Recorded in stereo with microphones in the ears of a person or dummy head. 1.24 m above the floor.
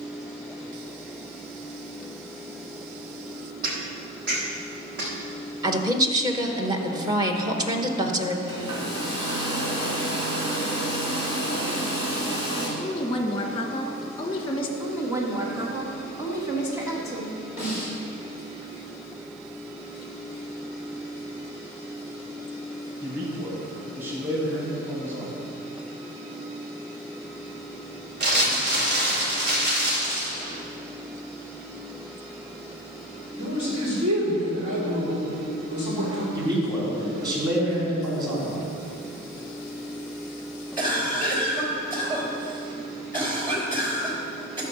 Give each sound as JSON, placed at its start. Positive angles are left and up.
{"t": 3.6, "sound": "footsteps", "side_deg": -55, "distance_m": 3.0}
{"t": 5.6, "sound": "a woman speaking", "side_deg": -25, "distance_m": 1.0}
{"t": 8.5, "sound": "a hair dryer", "side_deg": -25, "distance_m": 2.5}
{"t": 12.8, "sound": "a woman speaking", "side_deg": 10, "distance_m": 1.0}
{"t": 14.8, "sound": "a woman speaking", "side_deg": -15, "distance_m": 1.7}
{"t": 17.6, "sound": "a snare drum", "side_deg": -10, "distance_m": 4.0}
{"t": 23.0, "sound": "a man speaking", "side_deg": -15, "distance_m": 1.8}
{"t": 28.2, "sound": "crumpling", "side_deg": -60, "distance_m": 3.5}
{"t": 33.4, "sound": "a man speaking", "side_deg": -40, "distance_m": 4.0}
{"t": 36.4, "sound": "a man speaking", "side_deg": -25, "distance_m": 3.5}
{"t": 40.8, "sound": "a cough", "side_deg": -35, "distance_m": 4.0}